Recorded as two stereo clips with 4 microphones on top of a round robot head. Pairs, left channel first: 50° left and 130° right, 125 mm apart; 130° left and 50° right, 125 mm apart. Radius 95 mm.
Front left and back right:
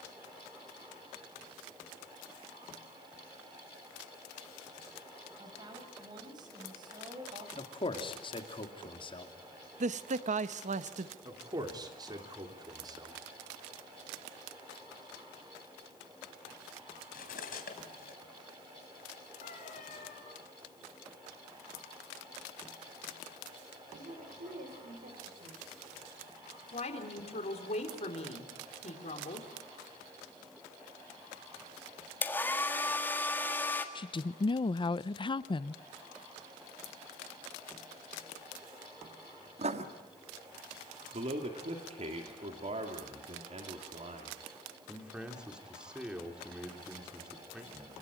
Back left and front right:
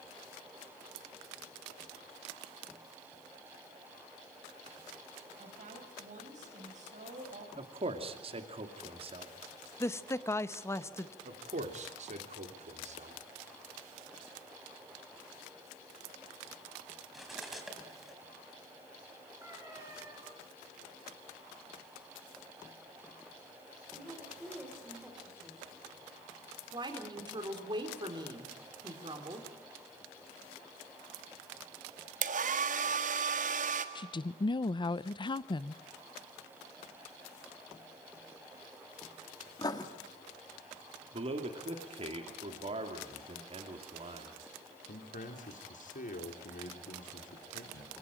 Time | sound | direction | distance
5.4 | a woman speaking | 75° right | 5.5 m
7.6 | a man speaking | 5° right | 2.5 m
9.8 | a man speaking | 160° right | 1.0 m
11.2 | a man speaking | 75° right | 3 m
17.1 | cutlery clinking | 40° left | 3.5 m
19.4 | a cat meowing | 25° left | 5.5 m
23.9 | a woman speaking | 130° right | 4.5 m
26.7 | a woman speaking | 10° left | 4 m
32.2 | a hair dryer | 30° right | 1.6 m
34.0 | a woman speaking | 90° left | 0.5 m
39.6 | writing | 170° right | 1.7 m
41.1 | a man speaking | 90° right | 2.5 m
44.9 | a man speaking | 145° left | 3.5 m